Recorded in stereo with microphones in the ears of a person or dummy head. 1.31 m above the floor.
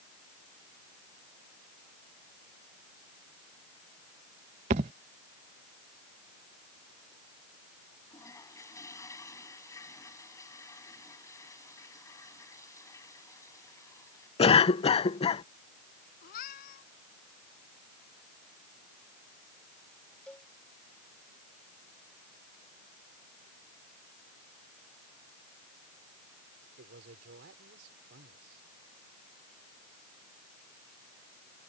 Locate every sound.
4.7 s a thud: 25° right (ahead or behind)
8.1 s a toilet flushing: 20° left (ahead or behind)
14.4 s a cough: 30° left (ahead or behind)
16.2 s a cat meowing: 55° left (ahead or behind)
20.3 s a cowbell: 5° left (ahead or behind)
26.8 s a man speaking: 60° right (ahead or behind)